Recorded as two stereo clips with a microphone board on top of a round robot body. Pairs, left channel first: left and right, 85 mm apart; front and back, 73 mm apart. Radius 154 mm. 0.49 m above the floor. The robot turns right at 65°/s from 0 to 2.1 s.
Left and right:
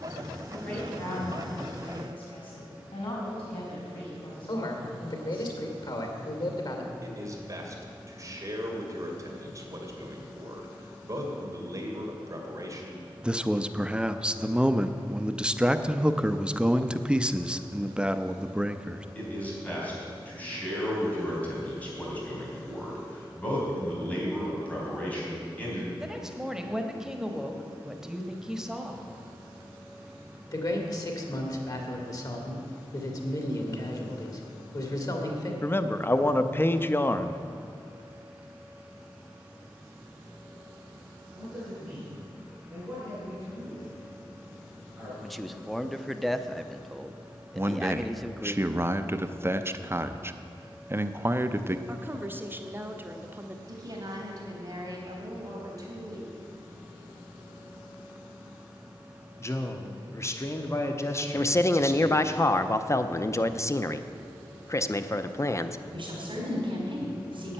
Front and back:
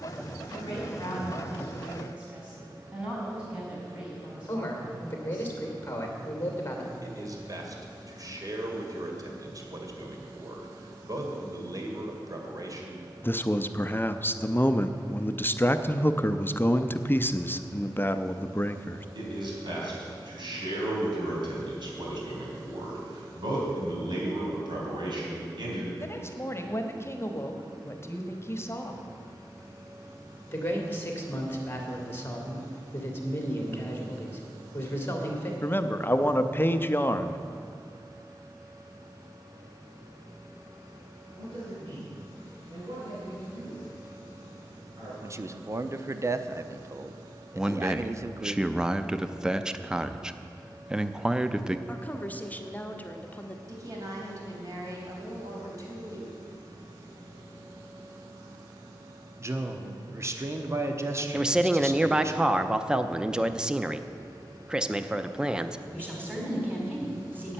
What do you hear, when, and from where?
0.5 s a woman speaking: 5° left, 5.5 m; by 5.5 s 105° left, 5.5 m
4.5 s a man speaking: 60° left, 2.5 m
7.0 s a man speaking: 140° right, 2.5 m
13.2 s a man speaking: 25° right, 0.7 m
19.1 s a man speaking: 165° left, 4 m
26.0 s a woman speaking: 10° right, 1.5 m
30.5 s a man speaking: 55° left, 2 m
35.6 s a man speaking: 40° left, 0.8 m
41.3 s a man speaking: 175° right, 5.5 m
45.2 s a man speaking: straight behind, 0.8 m
47.5 s a man speaking: 110° right, 0.8 m
51.9 s a woman speaking: 50° right, 1.2 m
53.7 s a woman speaking: 140° right, 3.5 m
59.4 s a man speaking: 140° left, 1.3 m
61.3 s a man speaking: 110° left, 0.8 m
65.9 s a woman speaking: 115° right, 4 m